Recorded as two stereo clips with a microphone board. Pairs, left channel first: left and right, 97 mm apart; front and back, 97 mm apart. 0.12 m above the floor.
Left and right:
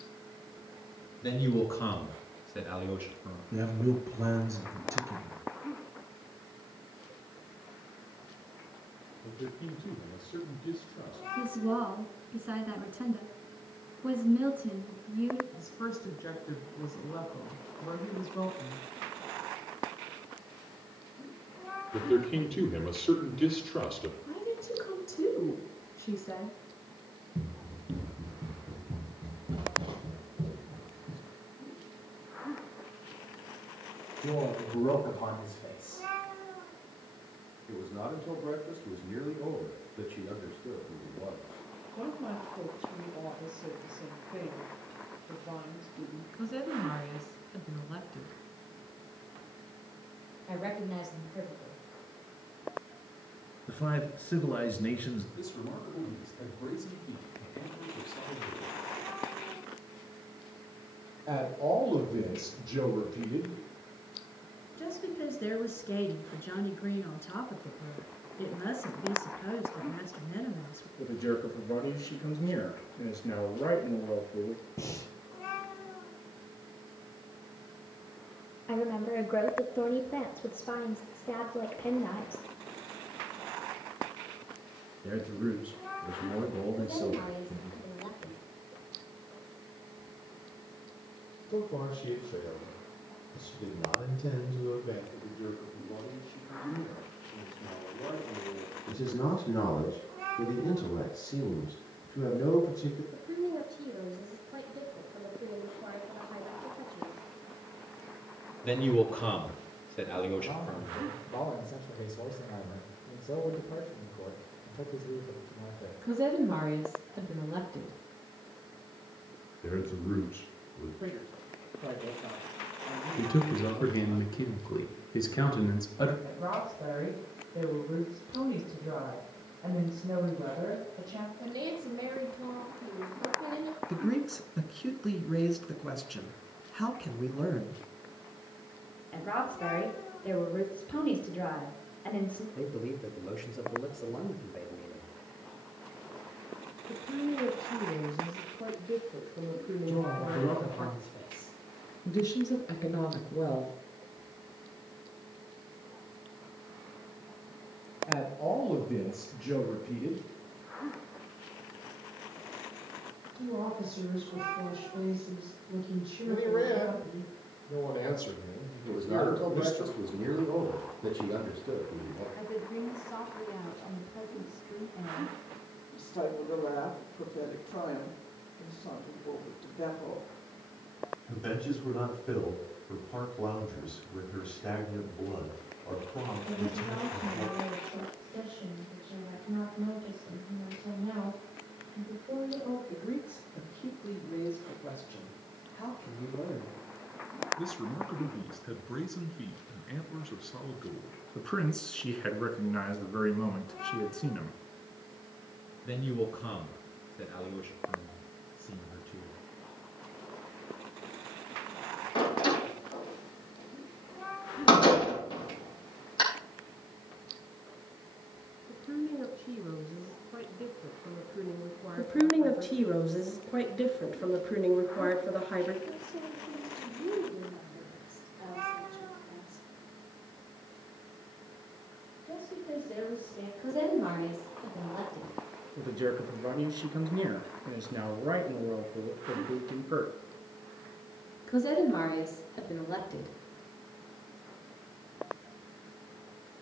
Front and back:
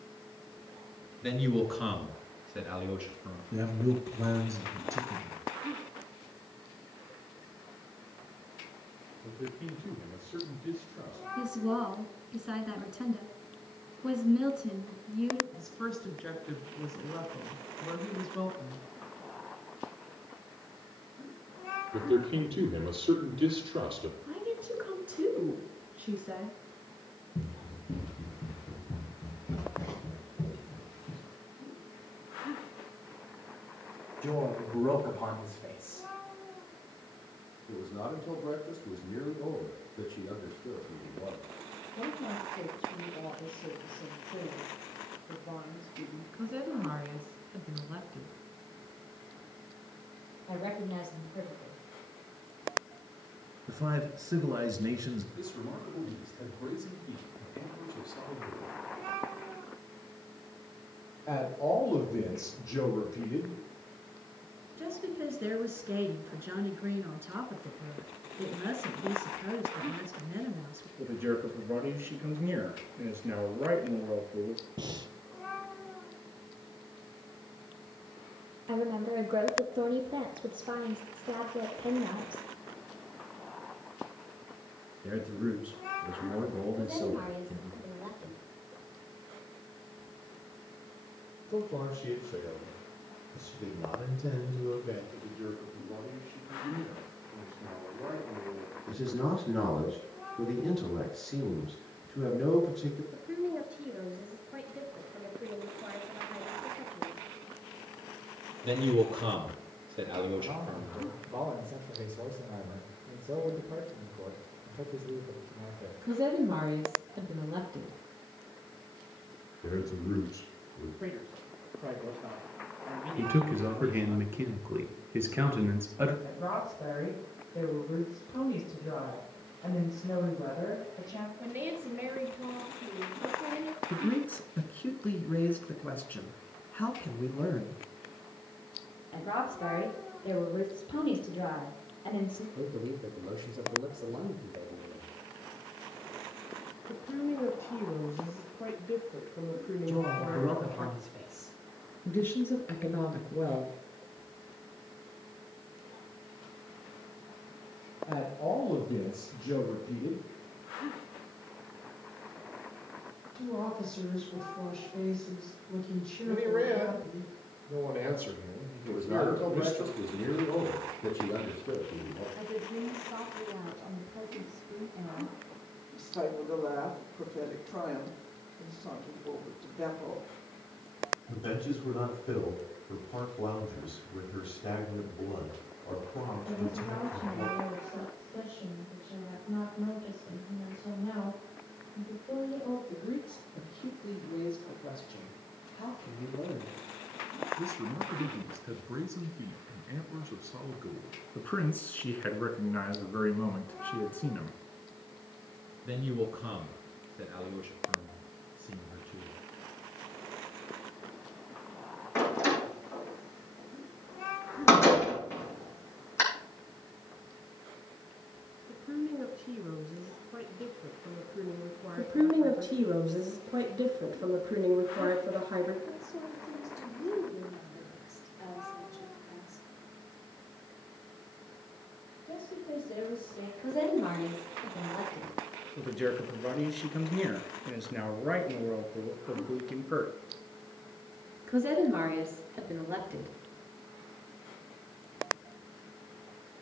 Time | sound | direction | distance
1.2 | a man speaking | 90° left | 2 m
3.5 | a man speaking | 135° right | 1.9 m
9.2 | a man speaking | 90° left | 3.5 m
11.4 | a woman speaking | 110° right | 1.6 m
15.5 | a woman speaking | 80° left | 1.9 m
21.9 | a man speaking | 175° left | 3.5 m
24.3 | a woman speaking | 120° left | 1.8 m
27.4 | running footsteps | 25° right | 4 m
34.2 | a man speaking | 75° left | 4.5 m
37.7 | a man speaking | 25° right | 2.5 m
42.0 | a woman speaking | 10° right | 3 m
46.3 | a woman speaking | 170° left | 1.4 m
50.5 | a woman speaking | 5° right | 5.5 m
53.7 | a man speaking | 150° left | 1.7 m
55.3 | a man speaking | 45° left | 4.5 m
61.3 | a man speaking | 55° right | 4 m
64.8 | a woman speaking | 135° left | 1.6 m
71.0 | a man speaking | 125° left | 2 m
74.8 | breathing | 145° left | 1.0 m
78.7 | a woman speaking | 155° left | 2.5 m
85.0 | a man speaking | 135° right | 1.4 m
86.7 | a woman speaking | 110° left | 4 m
91.5 | a man speaking | 65° left | 4 m
95.1 | a man speaking | 110° left | 3.5 m
98.9 | a man speaking | 85° left | 2 m
103.1 | a woman speaking | 105° right | 2.5 m
108.6 | a man speaking | 165° left | 3 m
110.4 | a man speaking | 115° left | 3 m
116.0 | a woman speaking | 145° right | 2.5 m
119.6 | a man speaking | 35° left | 2.5 m
121.0 | a man speaking | 105° right | 2.5 m
123.2 | a man speaking | 120° left | 1.9 m
126.2 | a woman speaking | 50° right | 5.5 m
131.4 | a woman speaking | 120° right | 2.5 m
133.9 | a man speaking | 5° left | 1.4 m
139.1 | a woman speaking | 15° left | 3.5 m
142.6 | a man speaking | 175° left | 2.5 m
146.9 | a woman speaking | 55° right | 2 m
149.9 | a man speaking | 95° left | 3.5 m
152.1 | a woman speaking | 55° left | 1.9 m
158.1 | a man speaking | straight ahead | 2.5 m
163.3 | a woman speaking | 80° right | 4 m
166.3 | a man speaking | 115° left | 3 m
168.8 | a man speaking | 55° right | 3.5 m
172.3 | a woman speaking | 140° left | 2.5 m
175.9 | a woman speaking | 85° left | 4 m
181.3 | a man speaking | 10° left | 6 m
186.4 | a woman speaking | 60° right | 6 m
192.9 | a man speaking | 25° left | 4 m
197.6 | a man speaking | 170° left | 1.3 m
201.3 | a man speaking | 20° left | 1.2 m
205.8 | a man speaking | 135° left | 1.2 m
212.2 | a door slam | 60° left | 4.5 m
218.7 | a woman speaking | 125° right | 1.1 m
222.0 | a woman speaking | 175° left | 2 m
225.8 | a woman speaking | 55° right | 4.5 m
232.2 | a woman speaking | 20° left | 4.5 m
233.6 | a woman speaking | 40° right | 6 m
235.8 | a man speaking | 90° right | 1.4 m
241.5 | a woman speaking | 120° left | 2.5 m